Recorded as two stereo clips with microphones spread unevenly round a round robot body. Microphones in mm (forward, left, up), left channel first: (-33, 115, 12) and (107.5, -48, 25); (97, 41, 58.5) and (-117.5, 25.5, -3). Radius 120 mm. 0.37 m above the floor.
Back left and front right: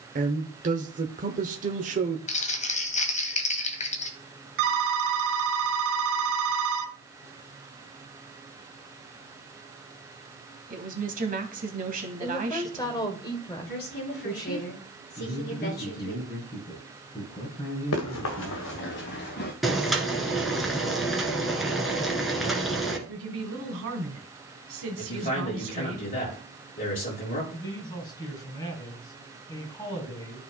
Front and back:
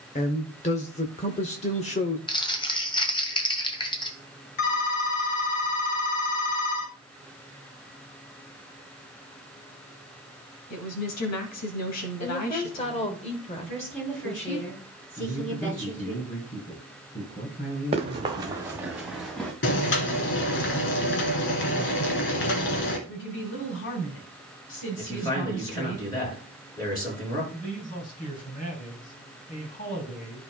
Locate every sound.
0.1 s a man speaking: 55° right, 1.0 m
2.3 s crumpling: 80° left, 1.6 m
4.6 s a phone ringing: 60° right, 1.4 m
10.7 s a woman speaking: straight ahead, 2.5 m
12.2 s a woman speaking: 70° left, 1.9 m
13.7 s a woman speaking: 95° left, 6.5 m
15.2 s a man speaking: 65° left, 5 m
17.9 s running footsteps: 120° left, 2.5 m; by 19.5 s 85° left, 3 m
19.6 s boiling: 40° left, 2 m
23.1 s a woman speaking: 40° right, 3 m
25.0 s a man speaking: 80° left, 7.5 m
27.5 s a man speaking: 60° left, 4.5 m